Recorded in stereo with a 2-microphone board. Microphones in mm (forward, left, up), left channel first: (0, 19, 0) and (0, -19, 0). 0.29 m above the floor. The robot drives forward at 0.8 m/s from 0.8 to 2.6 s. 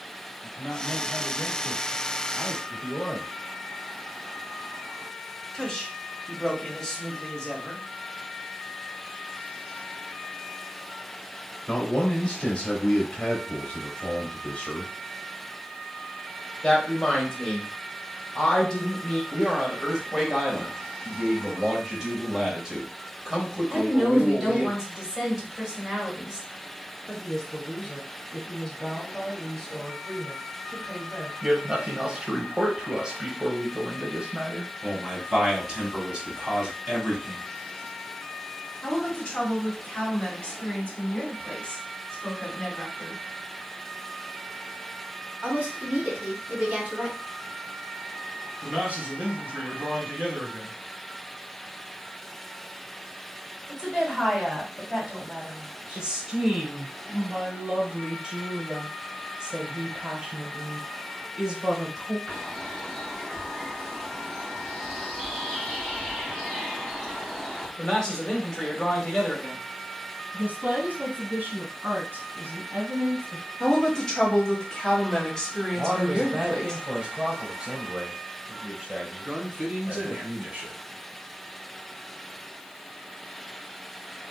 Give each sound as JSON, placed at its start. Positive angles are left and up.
{"t": 0.4, "sound": "a man speaking", "side_deg": 40, "distance_m": 2.0}
{"t": 5.5, "sound": "a man speaking", "side_deg": 15, "distance_m": 1.3}
{"t": 11.7, "sound": "a man speaking", "side_deg": 30, "distance_m": 0.9}
{"t": 16.6, "sound": "a woman speaking", "side_deg": 25, "distance_m": 1.2}
{"t": 19.3, "sound": "a man speaking", "side_deg": -20, "distance_m": 1.5}
{"t": 23.7, "sound": "a woman speaking", "side_deg": -15, "distance_m": 1.6}
{"t": 27.1, "sound": "a woman speaking", "side_deg": 10, "distance_m": 1.0}
{"t": 31.4, "sound": "a man speaking", "side_deg": -20, "distance_m": 0.9}
{"t": 34.8, "sound": "a man speaking", "side_deg": -25, "distance_m": 1.7}
{"t": 38.8, "sound": "a woman speaking", "side_deg": 30, "distance_m": 1.9}
{"t": 45.4, "sound": "a woman speaking", "side_deg": -40, "distance_m": 2.5}
{"t": 48.6, "sound": "a man speaking", "side_deg": -45, "distance_m": 2.5}
{"t": 53.7, "sound": "a woman speaking", "side_deg": -15, "distance_m": 1.8}
{"t": 56.0, "sound": "a woman speaking", "side_deg": -20, "distance_m": 0.9}
{"t": 62.3, "sound": "a bird", "side_deg": 0, "distance_m": 1.6}
{"t": 67.8, "sound": "a man speaking", "side_deg": 25, "distance_m": 1.4}
{"t": 70.3, "sound": "a woman speaking", "side_deg": -55, "distance_m": 1.8}
{"t": 73.6, "sound": "a woman speaking", "side_deg": 20, "distance_m": 1.2}
{"t": 75.7, "sound": "a man speaking", "side_deg": -30, "distance_m": 0.9}
{"t": 79.2, "sound": "a man speaking", "side_deg": -40, "distance_m": 2.5}